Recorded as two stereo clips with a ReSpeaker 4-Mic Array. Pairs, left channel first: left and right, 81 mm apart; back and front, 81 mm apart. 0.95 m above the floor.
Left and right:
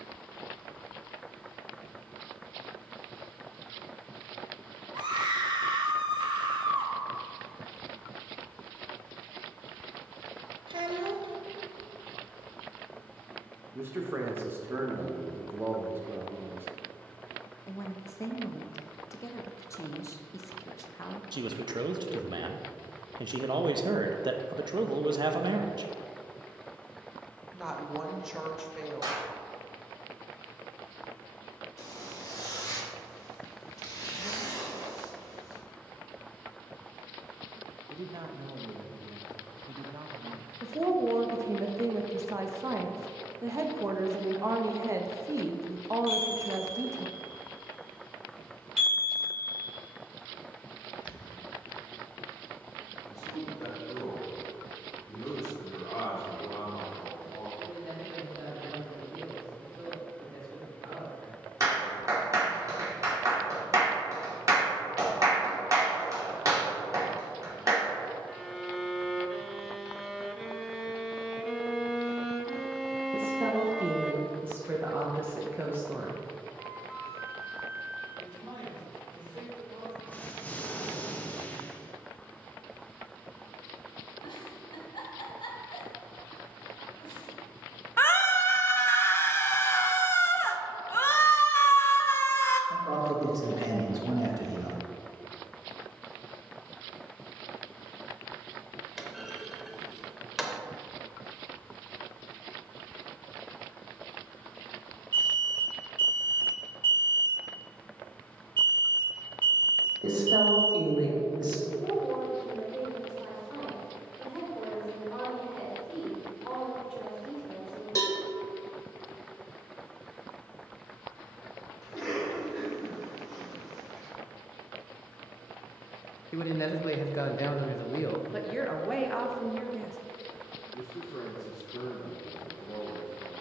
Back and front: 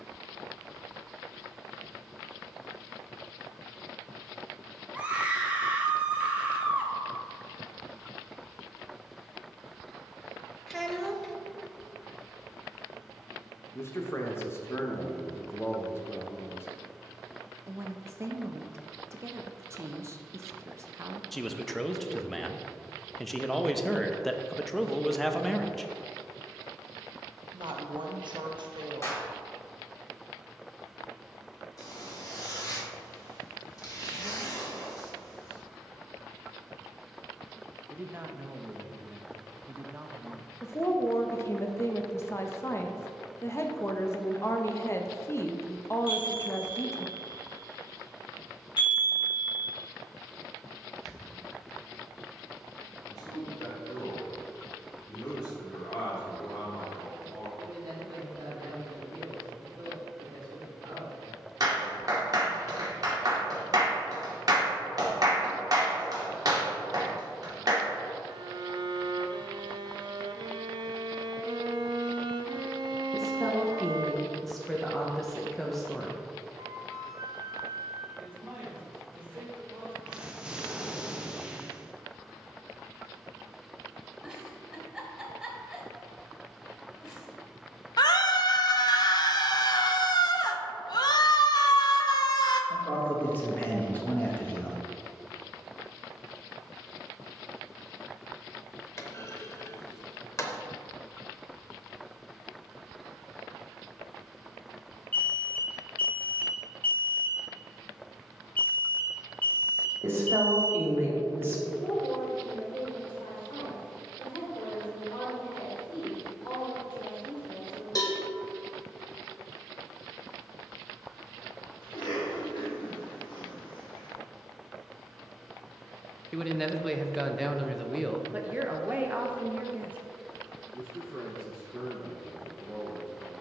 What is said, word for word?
Mister Francis turned to me with a glow in his brown eyes. When at the same moment, together with the change, he secures power. She was betrothed to the man, and she had always heard that a betrothal was half a marriage. Not one charge failed. We did not know we were here. We did not know. Before war became a thing of precise science, the headquarters of an army head seethed with all its picturesque detail. Let's look at that girl. You noticed that her eyes were brown like a hawk. Didn't anybody got a bunch of deals? Because she was powerful. For the opposite coastline. It's mine. The sixth floor. Roth looked at his companions, one after the other. This fellow feeling was before war became a thing of precise science. The headquarters of an army head seethed with all its picturesque details so that he would inevitably have gone down under the wheel. But you're a way off from your guess. Mister Francis turned on me with a glow in his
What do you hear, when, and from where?
4.9 s a scream: 75° right, 1.2 m
10.7 s a child speaking: 95° right, 0.8 m
13.8 s a man speaking: 135° right, 0.9 m
17.7 s a woman speaking: 45° left, 0.5 m
21.3 s a man speaking: 90° right, 0.6 m
27.5 s a woman speaking: 5° right, 0.9 m
29.0 s a clap: 125° right, 2 m
31.8 s a zipper: 135° left, 1.9 m
37.9 s a man speaking: 65° right, 0.7 m
40.6 s a woman speaking: 130° right, 0.8 m
46.1 s a chime: 175° right, 2.5 m
51.0 s a squeak: 95° left, 0.9 m
53.1 s a man speaking: 140° left, 1.8 m
57.6 s a man speaking: 30° right, 2.5 m
61.6 s a clap: 40° right, 2 m
68.3 s a violin: straight ahead, 0.6 m
73.1 s a woman speaking: 95° right, 0.9 m
76.6 s a flute: 25° right, 1.5 m
78.2 s a man speaking: 65° right, 3 m
80.1 s an explosion: 55° left, 0.8 m
84.2 s a giggle: 85° left, 1.4 m
88.0 s a scream: 150° left, 0.8 m
92.7 s a man speaking: 115° right, 1.4 m
99.0 s a clunk: 175° right, 0.7 m
105.1 s an alarm: 110° right, 1.4 m
110.0 s a woman speaking: 60° right, 2.0 m
111.7 s a woman speaking: 175° right, 3 m
118.0 s a cowbell: 140° left, 1.8 m
121.8 s a cough: straight behind, 2.5 m
126.3 s a man speaking: 85° left, 0.7 m
128.3 s a woman speaking: 5° left, 0.8 m
130.7 s a man speaking: 75° left, 1.0 m